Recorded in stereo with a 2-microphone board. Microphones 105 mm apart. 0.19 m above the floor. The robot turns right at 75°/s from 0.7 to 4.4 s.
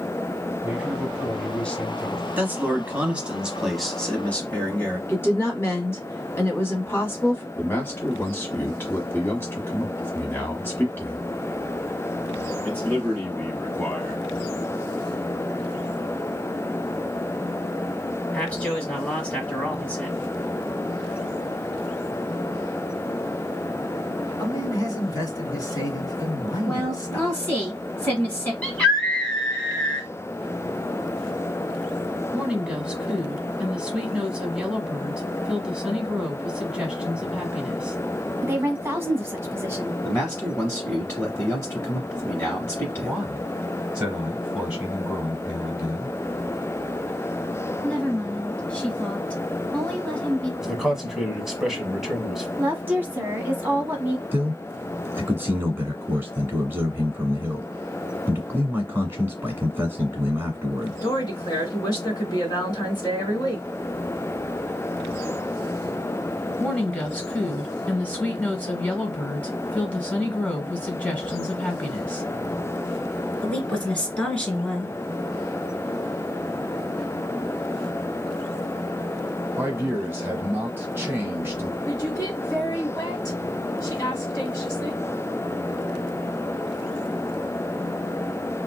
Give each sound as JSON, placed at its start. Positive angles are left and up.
{"t": 0.6, "sound": "a man speaking", "side_deg": -20, "distance_m": 1.0}
{"t": 2.4, "sound": "a man speaking", "side_deg": -20, "distance_m": 1.0}
{"t": 5.1, "sound": "a woman speaking", "side_deg": 25, "distance_m": 1.3}
{"t": 7.6, "sound": "a man speaking", "side_deg": 20, "distance_m": 1.4}
{"t": 12.7, "sound": "a man speaking", "side_deg": 15, "distance_m": 1.0}
{"t": 18.3, "sound": "a man speaking", "side_deg": 10, "distance_m": 1.7}
{"t": 24.4, "sound": "a man speaking", "side_deg": 35, "distance_m": 1.3}
{"t": 26.6, "sound": "a woman speaking", "side_deg": 15, "distance_m": 1.4}
{"t": 28.6, "sound": "a scream", "side_deg": 10, "distance_m": 1.0}
{"t": 32.3, "sound": "a woman speaking", "side_deg": -10, "distance_m": 1.0}
{"t": 38.4, "sound": "a woman speaking", "side_deg": -25, "distance_m": 1.1}
{"t": 40.0, "sound": "a man speaking", "side_deg": 20, "distance_m": 1.4}
{"t": 43.0, "sound": "a man speaking", "side_deg": -10, "distance_m": 1.4}
{"t": 47.8, "sound": "a woman speaking", "side_deg": 15, "distance_m": 2.0}
{"t": 50.6, "sound": "a man speaking", "side_deg": -5, "distance_m": 1.0}
{"t": 52.6, "sound": "a woman speaking", "side_deg": -20, "distance_m": 1.1}
{"t": 54.3, "sound": "a man speaking", "side_deg": -20, "distance_m": 1.3}
{"t": 61.0, "sound": "a woman speaking", "side_deg": 40, "distance_m": 1.8}
{"t": 66.6, "sound": "a woman speaking", "side_deg": 15, "distance_m": 1.7}
{"t": 73.4, "sound": "a woman speaking", "side_deg": 10, "distance_m": 1.8}
{"t": 79.6, "sound": "a man speaking", "side_deg": -20, "distance_m": 1.3}
{"t": 81.9, "sound": "a woman speaking", "side_deg": 30, "distance_m": 1.3}